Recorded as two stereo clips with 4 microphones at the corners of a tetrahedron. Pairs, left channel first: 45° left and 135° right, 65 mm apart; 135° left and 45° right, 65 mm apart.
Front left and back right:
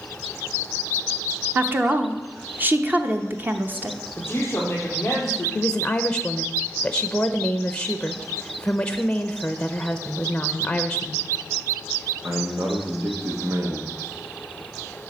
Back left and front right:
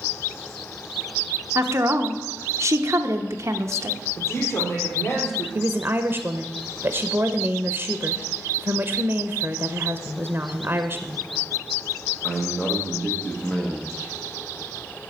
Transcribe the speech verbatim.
After all, she coveted the candlestick. But you shall make amends to... It was an Irish woman, but she bore the name of Schubert, from which remained for her that her husband was not an Irishman. I am not a vindictive man.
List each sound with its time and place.
1.6 s a woman speaking: 75° right, 0.8 m
4.2 s a woman speaking: 95° left, 3.5 m
5.5 s a woman speaking: 25° right, 0.6 m
12.2 s a man speaking: 160° right, 1.2 m